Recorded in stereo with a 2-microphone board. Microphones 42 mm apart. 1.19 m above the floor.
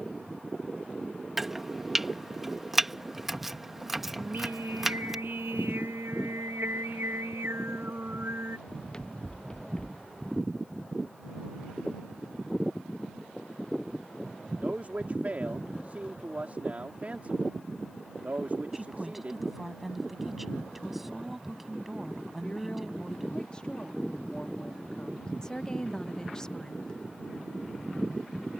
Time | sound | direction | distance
1.4 | chopping | 10° right (ahead or behind) | ?
4.2 | singing | 80° right | ?
8.7 | running footsteps | 20° left (ahead or behind) | ?
14.6 | a man speaking | 40° right (ahead or behind) | ?
18.7 | a woman speaking | 5° right (ahead or behind) | ?
22.4 | a woman speaking | 30° left (ahead or behind) | ?
25.4 | a woman speaking | 15° left (ahead or behind) | ?